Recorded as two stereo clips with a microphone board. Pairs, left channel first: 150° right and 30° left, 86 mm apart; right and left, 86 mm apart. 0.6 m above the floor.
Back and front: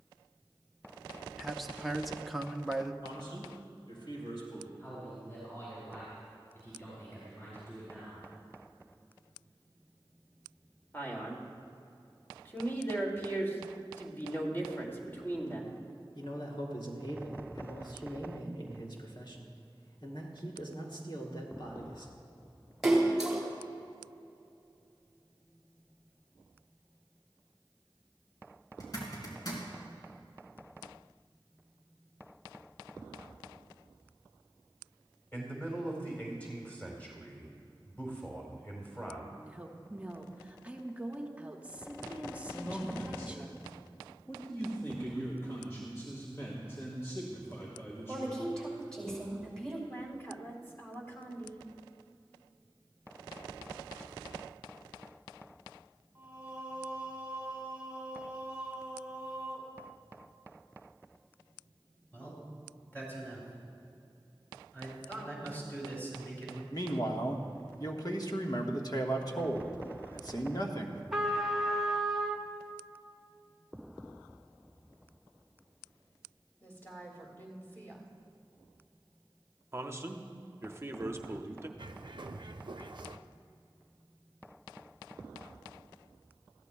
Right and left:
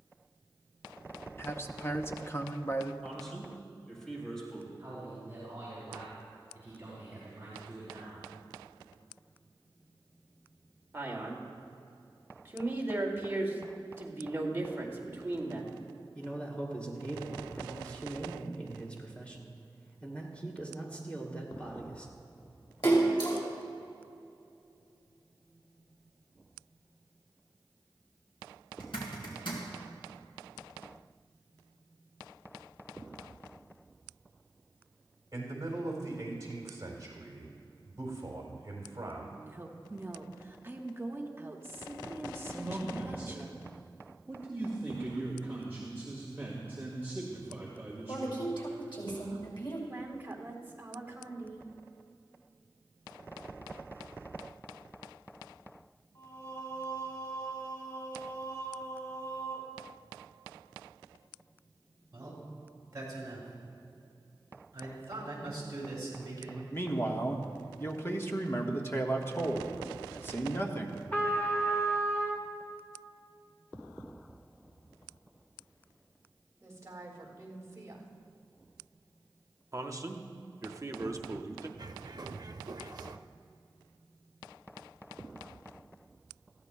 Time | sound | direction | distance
1.4 | a man speaking | 60° right | 0.7 m
3.0 | a man speaking | 175° right | 4 m
4.8 | a man speaking | 150° left | 5 m
10.9 | a man speaking | 150° left | 1.9 m
16.1 | a man speaking | 165° right | 2 m
22.8 | a splash | 55° right | 3 m
28.8 | a zipper | 105° right | 3.5 m
35.3 | a man speaking | 135° left | 3.5 m
39.4 | a woman speaking | 85° left | 0.9 m
42.5 | a man speaking | 155° left | 1.9 m
48.1 | a woman speaking | 65° right | 5.5 m
49.9 | a woman speaking | 150° left | 1.9 m
56.1 | singing | 45° right | 2.5 m
62.1 | a man speaking | 140° left | 4.5 m
66.7 | a man speaking | 140° right | 1.1 m
71.1 | a trumpet | 55° right | 1.1 m
76.6 | a woman speaking | 145° left | 3.5 m
79.7 | a man speaking | 70° left | 0.9 m
81.8 | a bird | 55° left | 0.5 m